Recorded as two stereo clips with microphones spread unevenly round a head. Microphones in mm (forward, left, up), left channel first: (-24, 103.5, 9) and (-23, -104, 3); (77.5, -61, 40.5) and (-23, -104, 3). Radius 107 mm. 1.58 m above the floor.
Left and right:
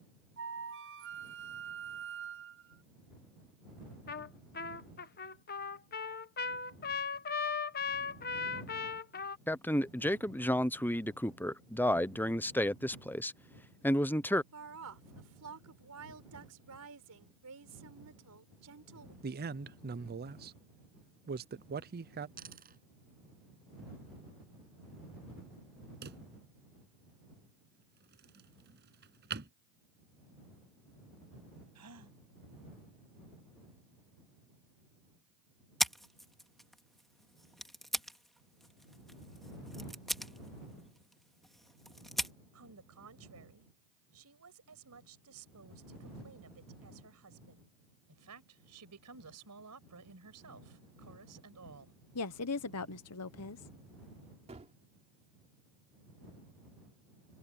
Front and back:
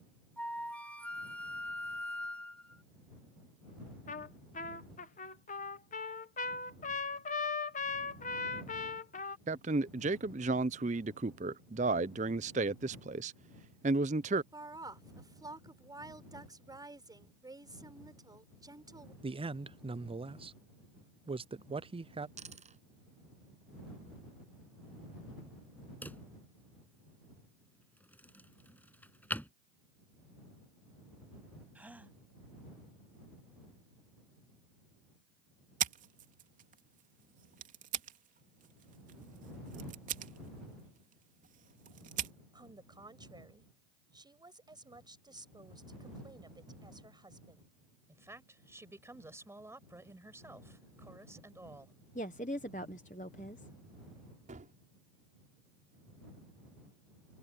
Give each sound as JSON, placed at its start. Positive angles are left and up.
{"t": 0.4, "sound": "a flute", "azimuth_deg": -50}
{"t": 4.1, "sound": "a trumpet", "azimuth_deg": 40}
{"t": 9.5, "sound": "a man speaking", "azimuth_deg": 170}
{"t": 14.5, "sound": "a woman speaking", "azimuth_deg": -95}
{"t": 19.2, "sound": "a man speaking", "azimuth_deg": -130}
{"t": 22.4, "sound": "a dropped coin", "azimuth_deg": -140}
{"t": 26.0, "sound": "a drawer", "azimuth_deg": -45}
{"t": 31.8, "sound": "a gasp", "azimuth_deg": -80}
{"t": 35.8, "sound": "scissors", "azimuth_deg": 180}
{"t": 42.5, "sound": "a woman speaking", "azimuth_deg": -100}
{"t": 48.1, "sound": "a woman speaking", "azimuth_deg": -85}
{"t": 52.1, "sound": "a woman speaking", "azimuth_deg": 65}
{"t": 54.5, "sound": "a gunshot", "azimuth_deg": -150}